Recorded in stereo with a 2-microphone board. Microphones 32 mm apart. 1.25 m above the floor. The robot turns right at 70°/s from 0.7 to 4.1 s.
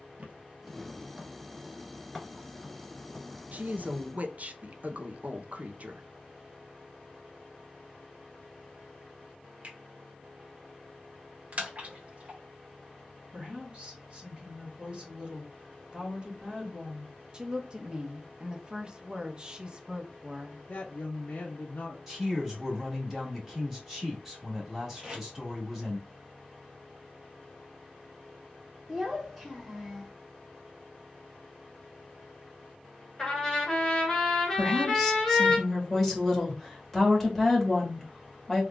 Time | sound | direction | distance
0.2 | footsteps | 40° right (ahead or behind) | 1.5 m
3.5 | a woman speaking | 110° right | 0.6 m
9.6 | a finger snap | 45° right (ahead or behind) | 1.3 m
11.5 | a splash | 40° right (ahead or behind) | 1.4 m
13.3 | a woman speaking | 30° right (ahead or behind) | 1.6 m
17.3 | a woman speaking | 25° right (ahead or behind) | 0.8 m
20.7 | a woman speaking | 50° left (ahead or behind) | 0.6 m
22.1 | a man speaking | 10° right (ahead or behind) | 1.9 m
25.0 | tape being pulled | 20° right (ahead or behind) | 1.8 m
28.9 | a child speaking | 5° left (ahead or behind) | 1.0 m
33.2 | a trumpet | 20° left (ahead or behind) | 2.0 m
34.6 | a woman speaking | centre (ahead or behind) | 1.9 m